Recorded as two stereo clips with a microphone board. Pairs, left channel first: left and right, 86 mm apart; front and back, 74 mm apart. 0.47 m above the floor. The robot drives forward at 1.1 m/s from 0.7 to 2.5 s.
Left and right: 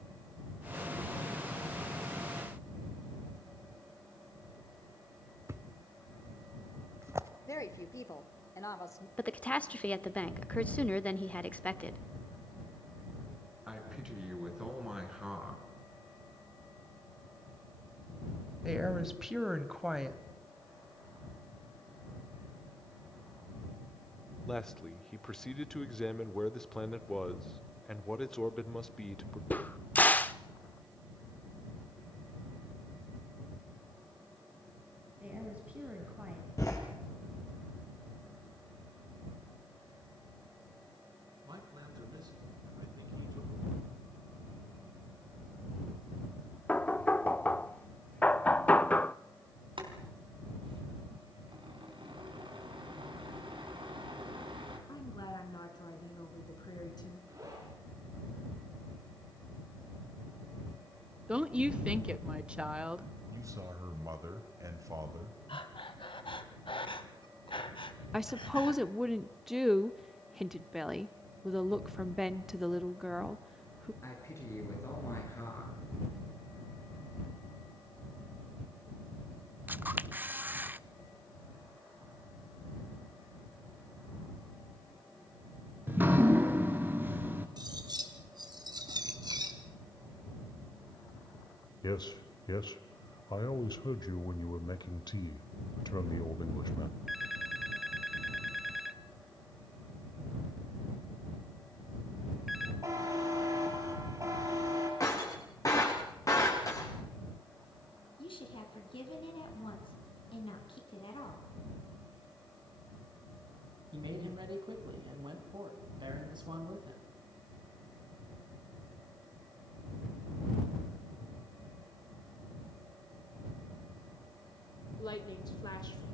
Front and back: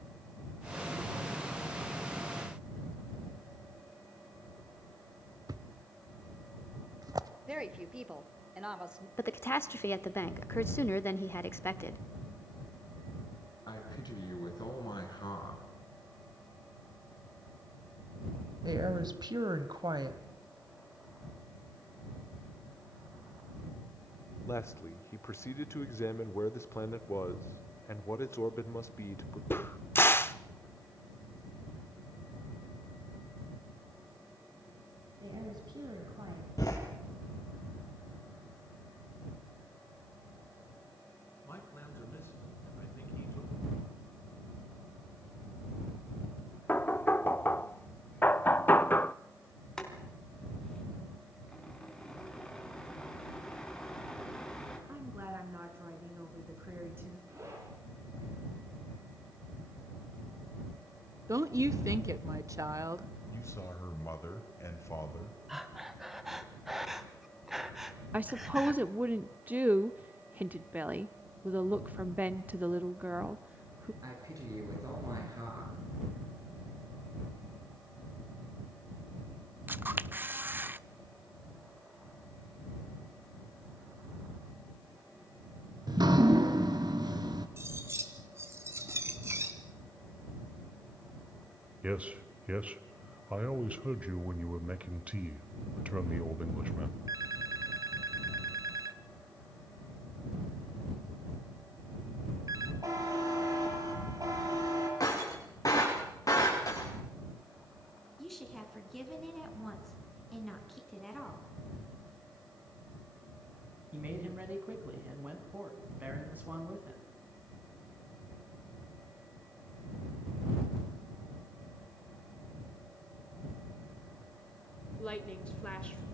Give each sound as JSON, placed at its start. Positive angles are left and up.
{"t": 5.5, "sound": "a thud", "azimuth_deg": -150, "distance_m": 0.9}
{"t": 7.5, "sound": "a woman speaking", "azimuth_deg": 110, "distance_m": 1.6}
{"t": 9.2, "sound": "a woman speaking", "azimuth_deg": 25, "distance_m": 1.1}
{"t": 13.7, "sound": "a man speaking", "azimuth_deg": -10, "distance_m": 6.0}
{"t": 18.6, "sound": "a woman speaking", "azimuth_deg": -175, "distance_m": 2.0}
{"t": 24.5, "sound": "a man speaking", "azimuth_deg": 10, "distance_m": 1.1}
{"t": 29.5, "sound": "a crack", "azimuth_deg": 30, "distance_m": 0.8}
{"t": 35.2, "sound": "a woman speaking", "azimuth_deg": -165, "distance_m": 3.5}
{"t": 36.6, "sound": "a door slam", "azimuth_deg": 40, "distance_m": 8.0}
{"t": 41.5, "sound": "a man speaking", "azimuth_deg": -55, "distance_m": 6.0}
{"t": 46.7, "sound": "knocking", "azimuth_deg": 30, "distance_m": 0.5}
{"t": 49.8, "sound": "boiling", "azimuth_deg": -80, "distance_m": 4.0}
{"t": 54.9, "sound": "a woman speaking", "azimuth_deg": 125, "distance_m": 4.5}
{"t": 57.3, "sound": "a zipper", "azimuth_deg": -135, "distance_m": 9.0}
{"t": 61.3, "sound": "a woman speaking", "azimuth_deg": -165, "distance_m": 1.1}
{"t": 63.3, "sound": "a man speaking", "azimuth_deg": -45, "distance_m": 2.0}
{"t": 65.5, "sound": "breathing", "azimuth_deg": 95, "distance_m": 1.9}
{"t": 68.1, "sound": "a woman speaking", "azimuth_deg": -170, "distance_m": 0.7}
{"t": 74.0, "sound": "a man speaking", "azimuth_deg": 145, "distance_m": 7.5}
{"t": 79.7, "sound": "a camera shutter", "azimuth_deg": -140, "distance_m": 0.5}
{"t": 85.9, "sound": "dripping", "azimuth_deg": -160, "distance_m": 1.8}
{"t": 87.6, "sound": "cutlery clinking", "azimuth_deg": -125, "distance_m": 2.5}
{"t": 91.8, "sound": "a man speaking", "azimuth_deg": 110, "distance_m": 1.6}
{"t": 97.1, "sound": "a phone ringing", "azimuth_deg": 180, "distance_m": 1.1}
{"t": 102.8, "sound": "a buzzer", "azimuth_deg": -145, "distance_m": 5.5}
{"t": 105.0, "sound": "breaking glass", "azimuth_deg": 40, "distance_m": 8.0}
{"t": 108.2, "sound": "a woman speaking", "azimuth_deg": 90, "distance_m": 5.5}
{"t": 113.9, "sound": "a man speaking", "azimuth_deg": -115, "distance_m": 5.0}
{"t": 125.0, "sound": "a woman speaking", "azimuth_deg": 70, "distance_m": 1.7}